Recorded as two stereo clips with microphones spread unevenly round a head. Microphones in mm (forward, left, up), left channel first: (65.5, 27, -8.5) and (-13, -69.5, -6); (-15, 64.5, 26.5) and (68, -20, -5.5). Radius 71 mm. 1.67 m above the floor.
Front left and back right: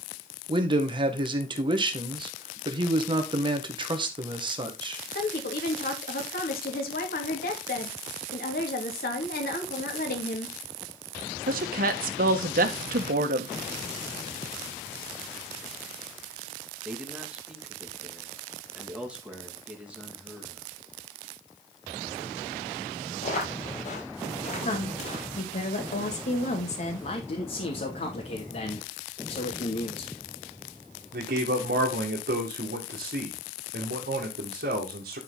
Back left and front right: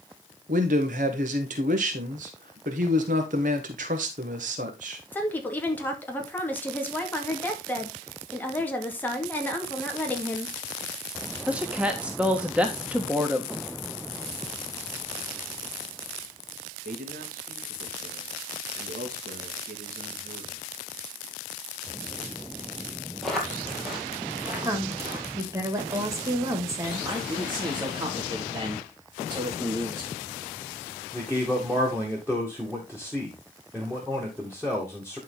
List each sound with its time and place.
0.5 s a man speaking: 75° right, 1.9 m
5.1 s a woman speaking: 65° left, 2.5 m
11.5 s a woman speaking: 130° right, 1.4 m
16.9 s a man speaking: 50° right, 2.5 m
23.2 s footsteps: 55° left, 3.5 m; by 25.2 s 30° left, 3 m
24.6 s a woman speaking: 20° left, 3 m
27.0 s a man speaking: 25° left, 2 m
31.1 s a man speaking: 125° right, 2 m